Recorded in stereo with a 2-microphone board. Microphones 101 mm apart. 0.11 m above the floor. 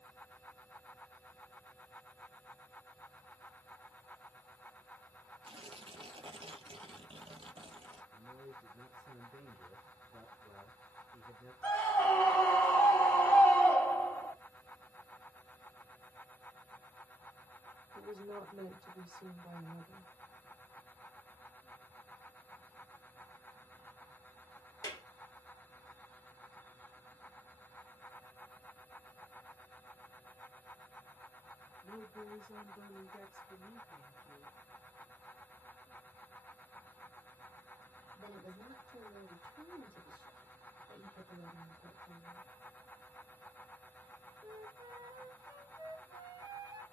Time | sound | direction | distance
5.4 | tearing paper | 60° right (ahead or behind) | 1.1 m
8.1 | a man speaking | 10° right (ahead or behind) | 1.2 m
11.6 | a scream | 15° left (ahead or behind) | 1.5 m
17.9 | a woman speaking | 55° right (ahead or behind) | 1.9 m
24.8 | a clap | 35° left (ahead or behind) | 1.8 m
31.8 | a woman speaking | 10° left (ahead or behind) | 1.1 m
38.1 | a woman speaking | 45° right (ahead or behind) | 2.5 m
44.4 | a flute | 40° right (ahead or behind) | 2.5 m